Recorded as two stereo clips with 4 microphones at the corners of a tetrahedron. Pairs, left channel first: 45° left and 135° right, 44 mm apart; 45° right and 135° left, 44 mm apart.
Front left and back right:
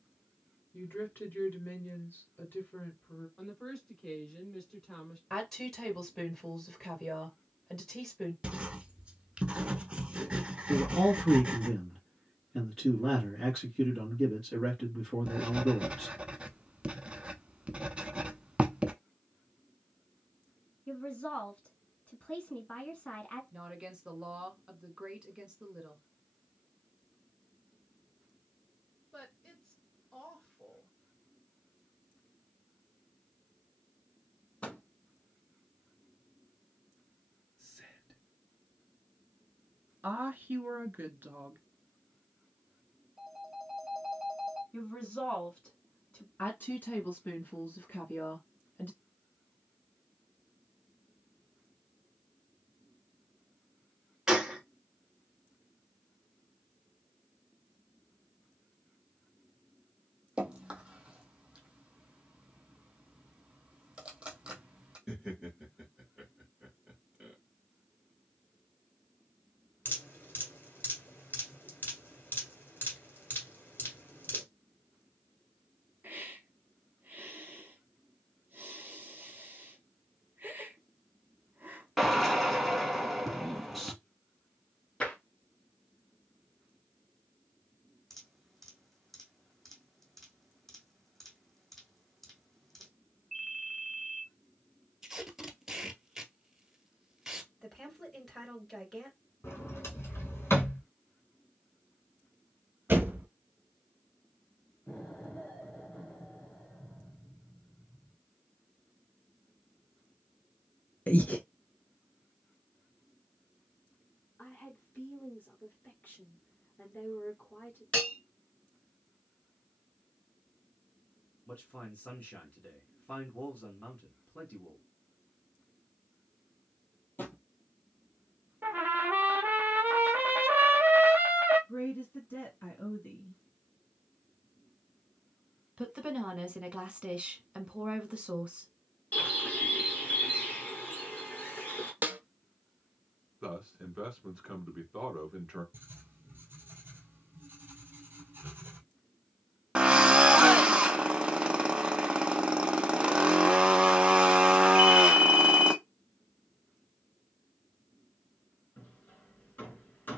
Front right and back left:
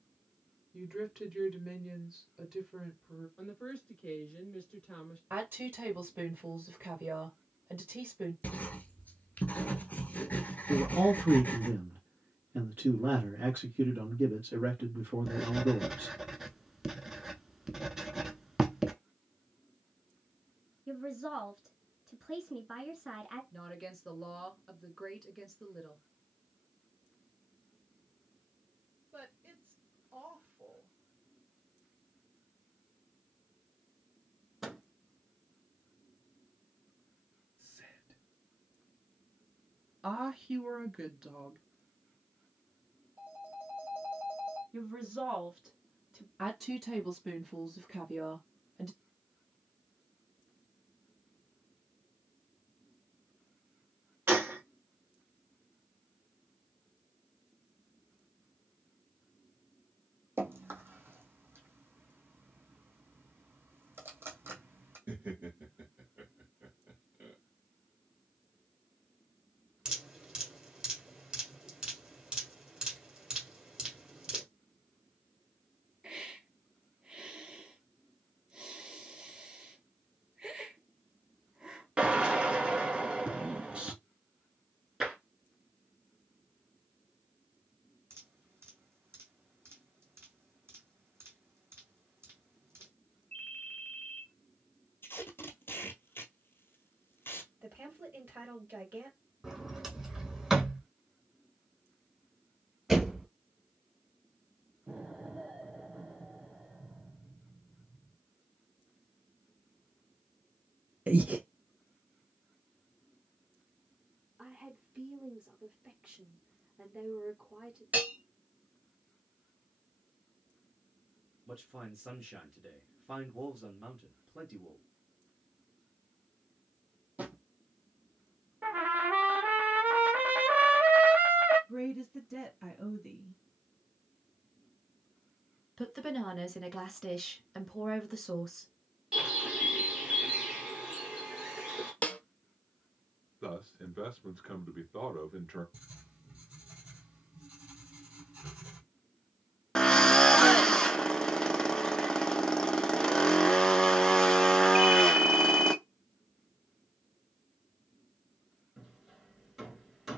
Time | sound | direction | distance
0.7 | a woman speaking | 65° left | 1.9 m
3.4 | a woman speaking | 20° right | 1.3 m
5.3 | a woman speaking | 130° left | 2.5 m
8.4 | writing | 75° right | 0.7 m
10.7 | a man speaking | 120° left | 1.9 m
15.3 | writing | 155° right | 0.6 m
20.9 | a woman speaking | 65° left | 1.1 m
23.5 | a woman speaking | 120° right | 1.3 m
29.1 | a woman speaking | 120° left | 2.5 m
34.6 | a microwave | 60° left | 0.9 m
37.6 | whispering | 130° left | 1.9 m
40.0 | a woman speaking | 150° right | 1.7 m
43.2 | a phone ringing | 140° left | 1.9 m
44.7 | a woman speaking | 85° left | 1.7 m
46.4 | a woman speaking | 45° left | 1.8 m
54.3 | a gunshot | 150° left | 1.7 m
60.4 | dripping | 160° left | 1.1 m
65.1 | laughter | 145° left | 2.5 m
69.8 | dripping | 70° left | 1.9 m
76.0 | a hiss | 160° right | 1.8 m
82.0 | a drill | 135° left | 0.9 m
85.0 | tapping | 75° left | 1.4 m
88.1 | dripping | 130° left | 2 m
93.3 | a ringtone | 30° right | 1.1 m
95.0 | tape being pulled | 55° right | 0.8 m
97.6 | a woman speaking | 130° left | 2.5 m
99.4 | a sliding door | 60° left | 1.9 m
102.9 | a door slam | 145° right | 1.4 m
104.9 | an explosion | 90° left | 2 m
111.1 | breathing | 90° left | 1.0 m
114.4 | a woman speaking | 80° left | 1.9 m
117.9 | a bell | 105° left | 2.5 m
121.5 | a man speaking | 65° left | 1.6 m
127.2 | a drawer | 85° left | 1.0 m
128.6 | a trumpet | straight behind | 0.7 m
131.7 | a woman speaking | 50° left | 1.8 m
135.8 | a woman speaking | 120° right | 1.2 m
139.1 | a bird | 80° left | 1.9 m
142.0 | a snare drum | 95° right | 0.6 m
143.4 | a man speaking | 170° left | 1.5 m
145.7 | writing | 170° right | 1.5 m
149.8 | a drill | 95° right | 0.5 m
154.8 | a ringtone | 170° left | 0.8 m
158.8 | hammering | 60° left | 1.8 m